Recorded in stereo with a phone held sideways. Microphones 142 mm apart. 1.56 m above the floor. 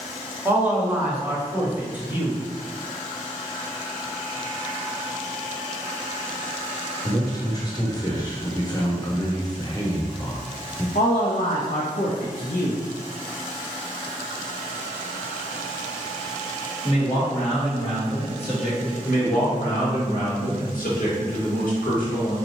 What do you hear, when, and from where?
0.5 s a man speaking: 10° right (ahead or behind), 1.2 m
7.0 s a man speaking: 25° left (ahead or behind), 1.1 m
10.9 s a man speaking: 80° left, 0.6 m
16.9 s a man speaking: 45° left (ahead or behind), 1.7 m
19.1 s a man speaking: 75° left (ahead or behind), 1.5 m